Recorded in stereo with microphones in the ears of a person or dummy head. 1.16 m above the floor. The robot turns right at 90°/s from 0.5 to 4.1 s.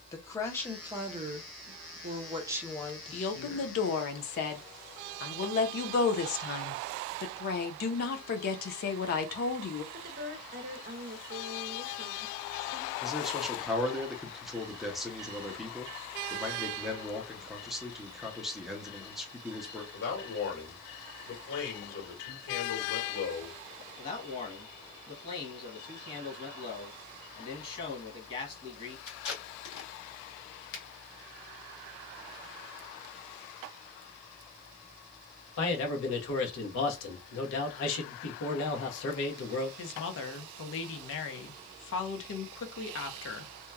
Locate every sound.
0.1 s a woman speaking: 160° left, 0.7 m; by 3.7 s 90° left, 0.7 m
3.1 s a woman speaking: 35° left, 0.7 m; by 9.8 s 125° left, 0.7 m
9.9 s a woman speaking: 50° right (ahead or behind), 0.7 m
13.0 s a man speaking: centre (ahead or behind), 0.6 m
19.9 s a man speaking: 75° left (ahead or behind), 1.7 m
24.0 s a man speaking: 30° left (ahead or behind), 1.3 m
29.1 s tape being pulled: 60° left (ahead or behind), 1.4 m
30.7 s a finger snap: 55° left (ahead or behind), 1.3 m
35.6 s a man speaking: 70° left (ahead or behind), 1.0 m
39.8 s a woman speaking: 65° left (ahead or behind), 0.7 m